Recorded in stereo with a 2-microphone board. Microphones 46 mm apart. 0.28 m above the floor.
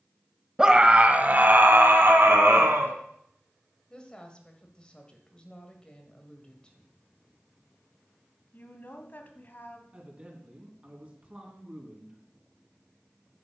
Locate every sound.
0.6 s a scream: 15° right (ahead or behind), 1.0 m; by 2.9 s 65° right (ahead or behind), 2 m
3.9 s a woman speaking: 20° left (ahead or behind), 1.5 m
8.5 s a woman speaking: 45° left (ahead or behind), 1.5 m
9.9 s a man speaking: 30° right (ahead or behind), 3 m